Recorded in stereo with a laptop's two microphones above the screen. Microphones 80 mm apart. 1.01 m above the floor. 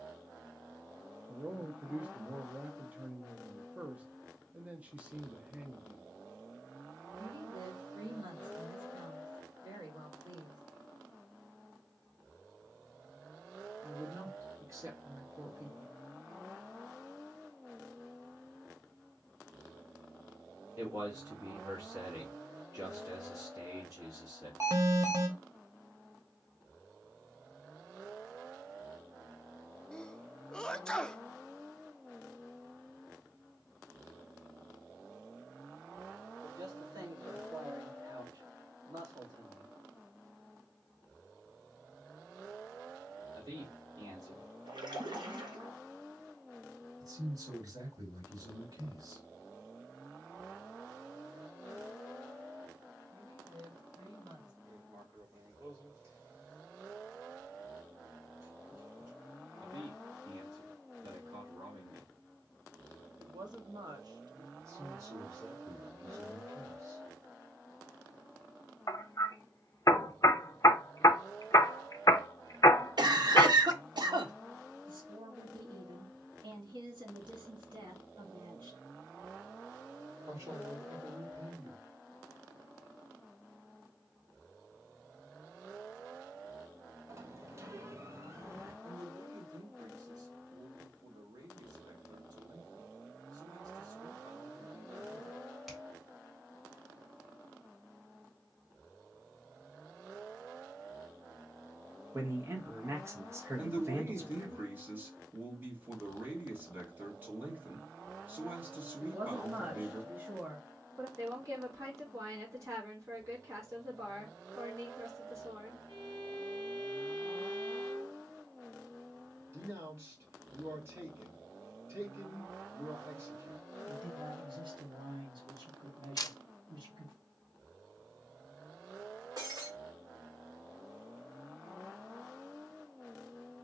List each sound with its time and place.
1.3 s a man speaking: 15° right (ahead or behind), 0.6 m
7.2 s a woman speaking: 65° right (ahead or behind), 2 m
13.8 s a woman speaking: 40° right (ahead or behind), 1.6 m
20.8 s a man speaking: 45° right (ahead or behind), 1.6 m
24.6 s an alarm: 35° right (ahead or behind), 1.1 m
29.9 s a sneeze: 10° left (ahead or behind), 0.5 m
36.4 s a man speaking: 50° right (ahead or behind), 2.5 m
43.4 s a man speaking: 60° right (ahead or behind), 2.5 m
44.7 s a splash: 75° right (ahead or behind), 2.5 m
47.0 s a man speaking: 50° right (ahead or behind), 3.5 m
53.1 s a woman speaking: 70° right (ahead or behind), 2.5 m
54.6 s writing: 35° right (ahead or behind), 2.0 m
59.6 s a man speaking: 80° right, 1.8 m
63.2 s a woman speaking: 60° right (ahead or behind), 0.9 m
64.6 s a man speaking: 55° right (ahead or behind), 3 m
68.9 s hammering: 45° left (ahead or behind), 0.5 m
73.0 s a cough: 65° right (ahead or behind), 0.8 m
74.9 s a woman speaking: 75° right (ahead or behind), 2.5 m
80.3 s a man speaking: 45° right (ahead or behind), 2.5 m
87.1 s a sliding door: 40° right (ahead or behind), 0.6 m
88.8 s a man speaking: 55° right (ahead or behind), 2.5 m
95.7 s a finger snap: centre (ahead or behind), 1.3 m
102.1 s a man speaking: 35° right (ahead or behind), 1.0 m
103.6 s a man speaking: 25° right (ahead or behind), 1.8 m
109.0 s a woman speaking: 25° right (ahead or behind), 0.8 m
111.2 s a woman speaking: 40° right (ahead or behind), 2 m
115.9 s a violin: 75° right (ahead or behind), 2 m
119.5 s a man speaking: 35° right (ahead or behind), 2 m
123.9 s a man speaking: 80° right, 2.5 m
126.2 s a camera shutter: 50° left (ahead or behind), 0.5 m
129.4 s breaking glass: 45° right (ahead or behind), 3.5 m